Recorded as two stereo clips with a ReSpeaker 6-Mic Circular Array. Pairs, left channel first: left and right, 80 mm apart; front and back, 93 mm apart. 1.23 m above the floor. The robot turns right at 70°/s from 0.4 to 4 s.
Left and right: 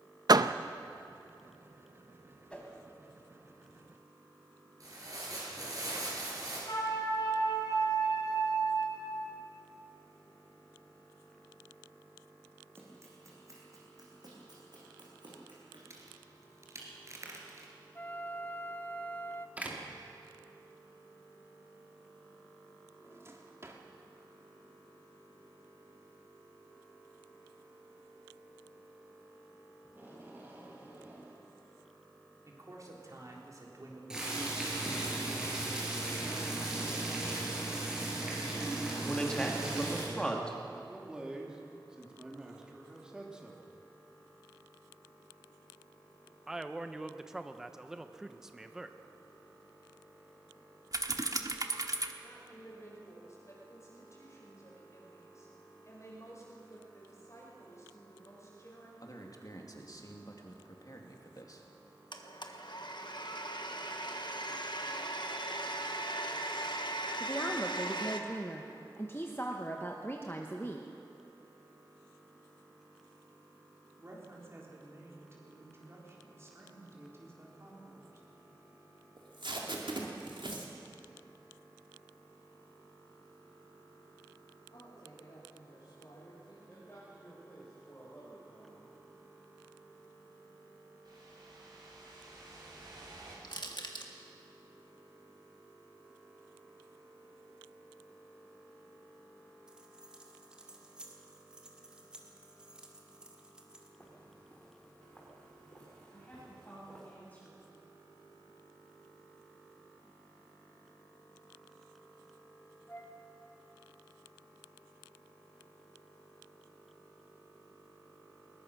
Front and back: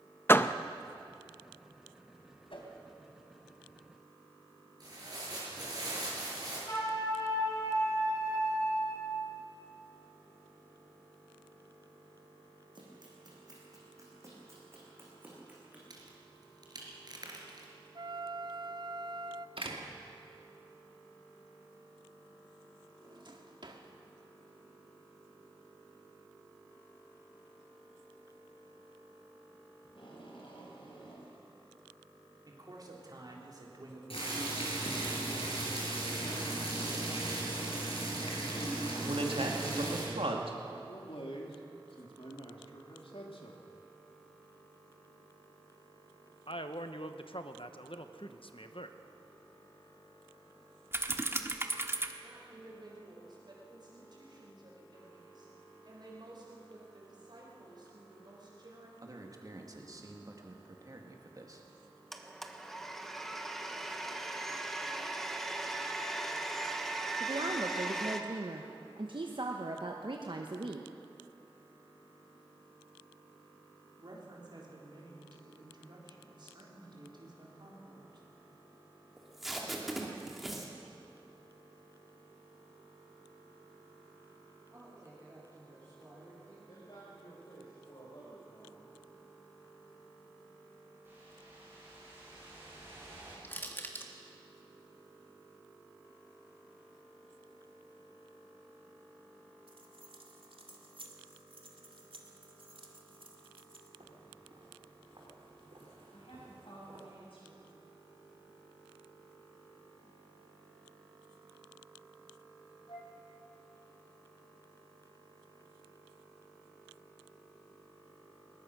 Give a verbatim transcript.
Of time, this had dwindled. When attacked from the front. Plays, since my master has said so. I warn you of the trouble that a little prudence may avert. Other experiences seem but to have prepared me for this. The onlooker was no dreamer, and he saw her about three times a week. Reference has been made to the introduction of certain deities by Proverbs. I'll take it up in your slide and keep it back in your face for a rubber cone.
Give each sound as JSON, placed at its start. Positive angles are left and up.
{"t": 0.3, "sound": "a door slam", "azimuth_deg": -65, "distance_m": 0.6}
{"t": 2.5, "sound": "a whoosh", "azimuth_deg": 15, "distance_m": 3.0}
{"t": 4.8, "sound": "tearing paper", "azimuth_deg": -135, "distance_m": 8.5}
{"t": 6.7, "sound": "a flute", "azimuth_deg": 55, "distance_m": 4.0}
{"t": 12.8, "sound": "running footsteps", "azimuth_deg": -150, "distance_m": 4.0}
{"t": 15.9, "sound": "a crack", "azimuth_deg": -140, "distance_m": 3.5}
{"t": 17.9, "sound": "a flute", "azimuth_deg": 155, "distance_m": 0.7}
{"t": 19.6, "sound": "a door slam", "azimuth_deg": -160, "distance_m": 2.0}
{"t": 23.0, "sound": "a drawer", "azimuth_deg": -145, "distance_m": 1.7}
{"t": 29.8, "sound": "tape being pulled", "azimuth_deg": -25, "distance_m": 4.0}
{"t": 32.5, "sound": "a man speaking", "azimuth_deg": -135, "distance_m": 3.5}
{"t": 34.1, "sound": "boiling", "azimuth_deg": -10, "distance_m": 6.5}
{"t": 39.0, "sound": "a man speaking", "azimuth_deg": 170, "distance_m": 2.5}
{"t": 40.7, "sound": "a man speaking", "azimuth_deg": -10, "distance_m": 3.0}
{"t": 46.5, "sound": "a man speaking", "azimuth_deg": -5, "distance_m": 1.1}
{"t": 50.9, "sound": "typing on a keyboard", "azimuth_deg": -120, "distance_m": 1.2}
{"t": 52.2, "sound": "a woman speaking", "azimuth_deg": 140, "distance_m": 4.5}
{"t": 59.0, "sound": "a man speaking", "azimuth_deg": 130, "distance_m": 2.5}
{"t": 62.1, "sound": "a blender", "azimuth_deg": 85, "distance_m": 1.4}
{"t": 67.2, "sound": "a woman speaking", "azimuth_deg": 150, "distance_m": 1.2}
{"t": 74.0, "sound": "a woman speaking", "azimuth_deg": -145, "distance_m": 4.0}
{"t": 79.2, "sound": "tape being pulled", "azimuth_deg": -95, "distance_m": 2.5}
{"t": 84.7, "sound": "a woman speaking", "azimuth_deg": 120, "distance_m": 3.5}
{"t": 86.7, "sound": "a man speaking", "azimuth_deg": 30, "distance_m": 4.5}
{"t": 91.0, "sound": "a whoosh", "azimuth_deg": -115, "distance_m": 9.0}
{"t": 93.4, "sound": "crushing", "azimuth_deg": 65, "distance_m": 1.8}
{"t": 99.7, "sound": "keys jangling", "azimuth_deg": -170, "distance_m": 1.9}
{"t": 104.0, "sound": "footsteps", "azimuth_deg": 155, "distance_m": 6.0}
{"t": 106.1, "sound": "a woman speaking", "azimuth_deg": 20, "distance_m": 8.0}
{"t": 112.9, "sound": "a flute", "azimuth_deg": 25, "distance_m": 4.0}